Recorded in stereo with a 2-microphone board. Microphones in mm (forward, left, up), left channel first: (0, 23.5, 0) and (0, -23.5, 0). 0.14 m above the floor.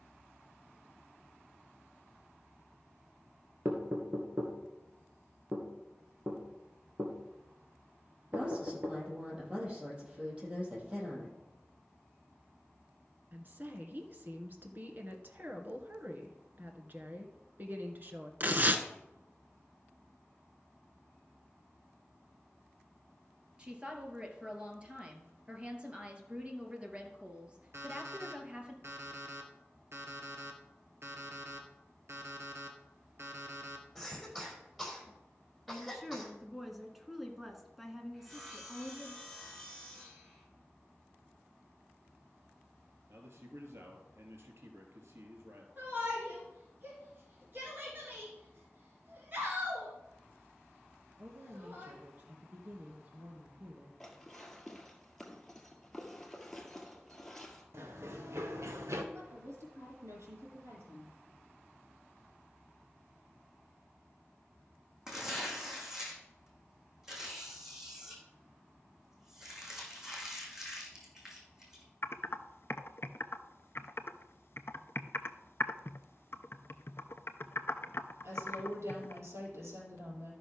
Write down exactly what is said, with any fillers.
It also supplied the want of other sorts of food to those that fed on it. And say, he seems to be in a terrible hurry, added Jerry, beginning to show a thirst. She thought over it for a long time, her handsome eyes brooding over the red coals, but after about half an I am sure that the boys are truly blessed by having a sister always with. Now the secret is out, and Mister T-Bird could see his right. Who are you? Get, get away from me! No! Over a nature which at the beginning was more than human. But aristocratic motion to prevent him. As the lower down my sight descended on them,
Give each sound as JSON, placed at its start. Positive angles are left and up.
{"t": 3.6, "sound": "knocking", "side_deg": -60, "distance_m": 2.5}
{"t": 8.3, "sound": "a woman speaking", "side_deg": -25, "distance_m": 5.5}
{"t": 13.3, "sound": "a woman speaking", "side_deg": -45, "distance_m": 1.7}
{"t": 18.4, "sound": "tearing paper", "side_deg": -40, "distance_m": 1.0}
{"t": 23.6, "sound": "a woman speaking", "side_deg": -25, "distance_m": 2.0}
{"t": 27.7, "sound": "an alarm clock", "side_deg": -65, "distance_m": 1.5}
{"t": 34.0, "sound": "a cough", "side_deg": -5, "distance_m": 5.5}
{"t": 35.7, "sound": "a woman speaking", "side_deg": -5, "distance_m": 1.8}
{"t": 38.1, "sound": "sawing", "side_deg": 5, "distance_m": 6.5}
{"t": 43.1, "sound": "a man speaking", "side_deg": -60, "distance_m": 2.5}
{"t": 45.8, "sound": "a shout", "side_deg": -45, "distance_m": 2.0}
{"t": 51.2, "sound": "a woman speaking", "side_deg": -50, "distance_m": 1.6}
{"t": 54.0, "sound": "dishes clattering", "side_deg": 5, "distance_m": 1.9}
{"t": 57.7, "sound": "running footsteps", "side_deg": -65, "distance_m": 3.0}
{"t": 59.1, "sound": "a woman speaking", "side_deg": -65, "distance_m": 4.0}
{"t": 65.1, "sound": "tearing paper", "side_deg": -10, "distance_m": 2.5}
{"t": 72.0, "sound": "typing on a keyboard", "side_deg": 55, "distance_m": 0.6}
{"t": 78.2, "sound": "a woman speaking", "side_deg": -70, "distance_m": 4.5}